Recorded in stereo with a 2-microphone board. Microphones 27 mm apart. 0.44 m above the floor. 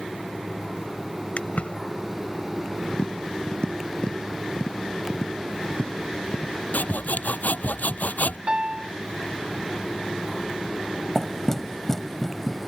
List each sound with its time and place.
1.4 s a splash: 60° left (ahead or behind)
2.9 s tapping: 40° left (ahead or behind)
6.7 s sawing: 90° left
8.5 s a piano: 40° right (ahead or behind)
11.2 s knocking: 10° left (ahead or behind)